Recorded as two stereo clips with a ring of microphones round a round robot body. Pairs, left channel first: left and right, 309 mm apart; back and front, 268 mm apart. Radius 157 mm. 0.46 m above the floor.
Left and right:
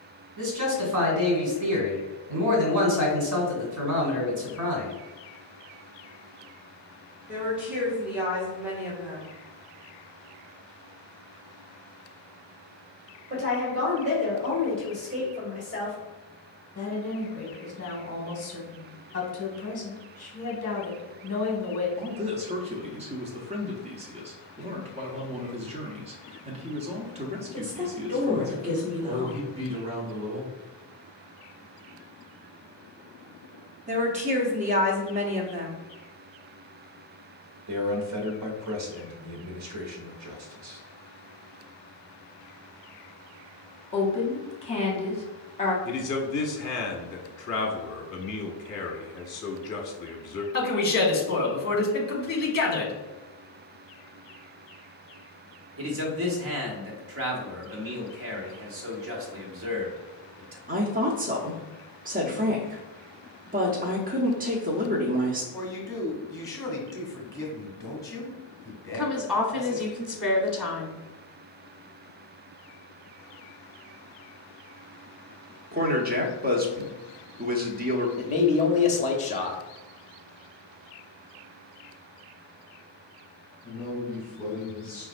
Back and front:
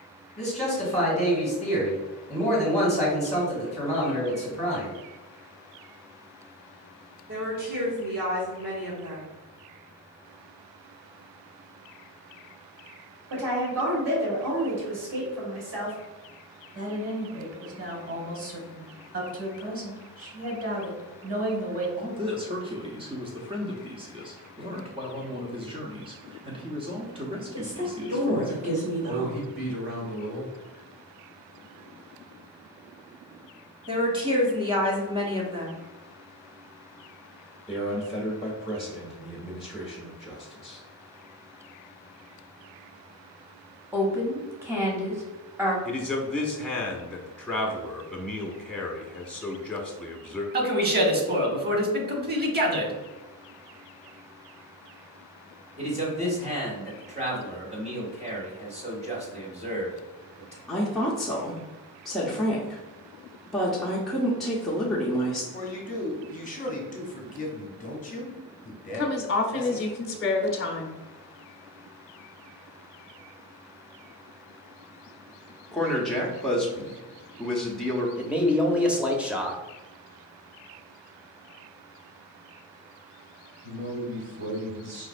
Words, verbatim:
This justified Davy's theory, and more than once I consulted the thermometer in surprise. There were tears in the eyes of many of them. But I had gone thither only to escape from myself. That at any rate was now almost certain. Up to the present, she had doubted, knowing the way. All this, Hercules, who was the friend of Theseus, learned while on one of his journeys, and he resolved to rescue it's Theseus. It's that door that gives me the hope. He'd beat around the world. There were tears in the eyes of many of them. They are unfettered by precedent in the administration of justice. Open, candid, are... It is of this hand that the traveler, Emile Carey, has so justly observed. How can we share the spoil before it has been completely gathered? It is of this hand that the traveler, Emile Carey, has so justly observed. I thought so, said Frank, but I couldn't take the liberty myself. Well, you do. You surely do forgive me, don't you? you Come as often as you can spare the time. Coroner Jack Busby, who is a dealer... It may be only a slight shot. No, flooding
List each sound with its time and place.
0.4 s a man speaking: 90° right, 1.8 m
7.3 s a woman speaking: 5° right, 1.5 m
13.3 s a woman speaking: 25° right, 1.9 m
16.8 s a woman speaking: 25° left, 1.8 m
22.0 s a man speaking: 45° right, 0.7 m
27.5 s a woman speaking: 45° right, 1.4 m
29.0 s a man speaking: 25° right, 1.5 m
33.9 s a woman speaking: 50° right, 0.9 m
37.7 s a man speaking: 90° right, 1.1 m
43.9 s a woman speaking: 65° left, 1.3 m
45.9 s a man speaking: 85° left, 1.1 m
50.5 s a man speaking: 40° left, 1.4 m
55.8 s a man speaking: 60° right, 1.2 m
60.7 s a woman speaking: 90° right, 0.7 m
65.5 s a man speaking: 160° left, 1.3 m
68.9 s a woman speaking: 175° right, 0.9 m
75.7 s a man speaking: 95° right, 0.8 m
78.2 s a man speaking: 80° left, 0.9 m
83.6 s a man speaking: 30° left, 1.5 m